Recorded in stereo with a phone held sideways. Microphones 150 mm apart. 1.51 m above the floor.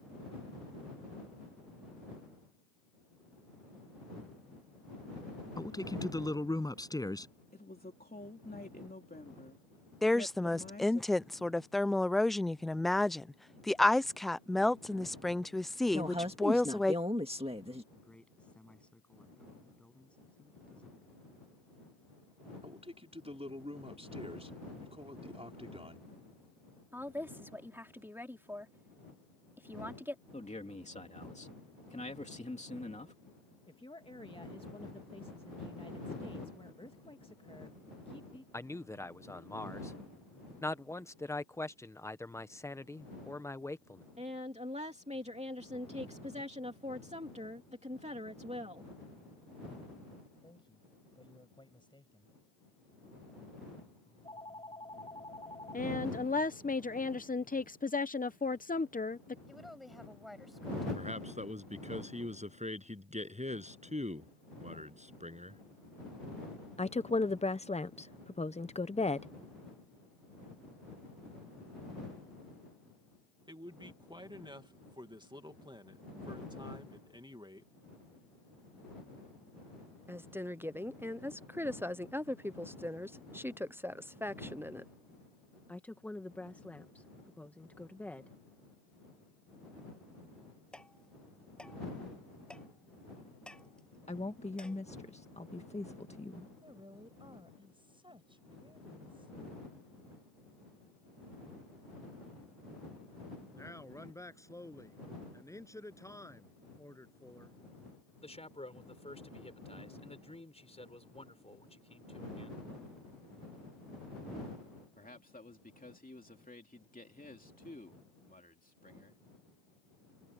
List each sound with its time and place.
5.6 s a man speaking: 25° left (ahead or behind)
7.5 s a woman speaking: 85° left
10.0 s a woman speaking: centre (ahead or behind)
15.9 s a woman speaking: 40° right (ahead or behind)
17.9 s a man speaking: 5° left (ahead or behind)
22.6 s a man speaking: 40° right (ahead or behind)
26.9 s a woman speaking: 15° right (ahead or behind)
30.3 s a man speaking: 50° left (ahead or behind)
33.7 s a woman speaking: 40° left (ahead or behind)
38.5 s a man speaking: 20° left (ahead or behind)
44.2 s a woman speaking: 45° right (ahead or behind)
50.4 s a man speaking: 35° left (ahead or behind)
54.1 s a phone ringing: 35° left (ahead or behind)
55.7 s a woman speaking: 65° left (ahead or behind)
59.5 s a woman speaking: centre (ahead or behind)
61.0 s a man speaking: 50° right (ahead or behind)
66.8 s a woman speaking: 45° left (ahead or behind)
73.5 s a man speaking: 30° right (ahead or behind)
80.1 s a woman speaking: 15° right (ahead or behind)
85.7 s a woman speaking: 10° left (ahead or behind)
90.7 s tapping: 5° left (ahead or behind)
94.1 s a woman speaking: 50° left (ahead or behind)
96.6 s a woman speaking: 35° right (ahead or behind)
103.6 s a man speaking: 20° left (ahead or behind)
108.2 s a man speaking: 45° left (ahead or behind)
115.0 s a man speaking: 70° left (ahead or behind)